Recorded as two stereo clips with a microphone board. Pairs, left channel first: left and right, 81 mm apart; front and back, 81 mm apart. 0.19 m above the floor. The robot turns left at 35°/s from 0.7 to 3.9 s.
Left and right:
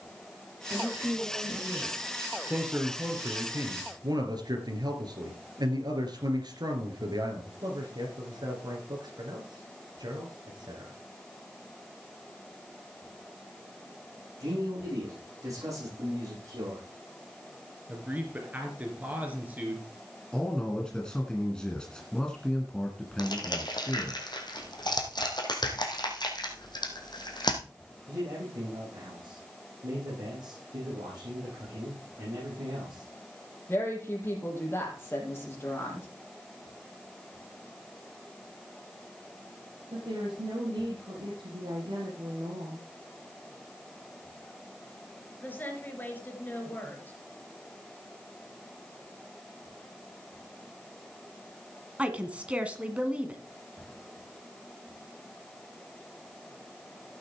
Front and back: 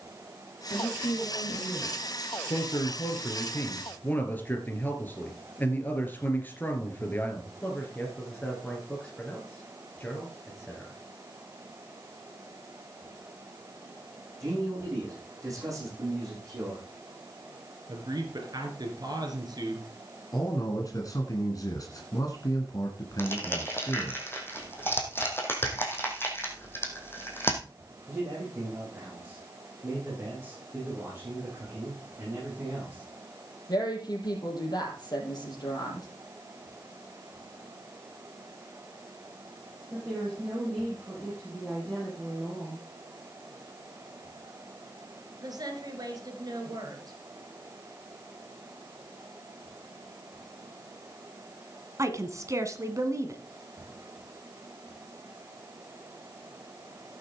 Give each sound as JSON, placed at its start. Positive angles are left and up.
{"t": 0.7, "sound": "a woman speaking", "azimuth_deg": 0, "distance_m": 3.0}
{"t": 2.5, "sound": "a man speaking", "azimuth_deg": -15, "distance_m": 3.0}
{"t": 7.6, "sound": "a man speaking", "azimuth_deg": -75, "distance_m": 3.0}
{"t": 14.4, "sound": "a man speaking", "azimuth_deg": -135, "distance_m": 9.0}
{"t": 17.9, "sound": "a man speaking", "azimuth_deg": -160, "distance_m": 3.0}
{"t": 20.3, "sound": "a man speaking", "azimuth_deg": 15, "distance_m": 1.6}
{"t": 23.2, "sound": "crushing", "azimuth_deg": 60, "distance_m": 3.0}
{"t": 28.1, "sound": "a man speaking", "azimuth_deg": -115, "distance_m": 8.5}
{"t": 33.7, "sound": "a woman speaking", "azimuth_deg": 30, "distance_m": 5.0}
{"t": 39.9, "sound": "a woman speaking", "azimuth_deg": -105, "distance_m": 5.5}
{"t": 45.4, "sound": "a woman speaking", "azimuth_deg": 155, "distance_m": 3.0}
{"t": 52.0, "sound": "a woman speaking", "azimuth_deg": -160, "distance_m": 1.7}